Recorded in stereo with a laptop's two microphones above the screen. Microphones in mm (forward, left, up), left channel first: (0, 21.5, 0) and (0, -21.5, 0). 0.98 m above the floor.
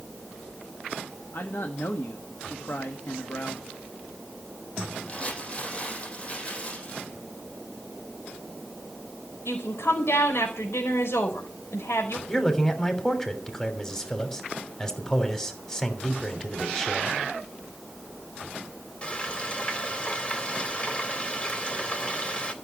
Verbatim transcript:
I do not know you, he cried in the brow. You can come down after dinner is over and have your... You're looking at my portrait, declared Missus Phillips, as the poetess sank deeper into the big chair.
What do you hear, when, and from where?
1.3 s a man speaking: 60° left (ahead or behind), 1.4 m
5.1 s crumpling: 25° left (ahead or behind), 6 m
9.4 s a woman speaking: 75° left (ahead or behind), 4.5 m
12.3 s a man speaking: 15° left (ahead or behind), 3 m
19.0 s frying: 30° left (ahead or behind), 3 m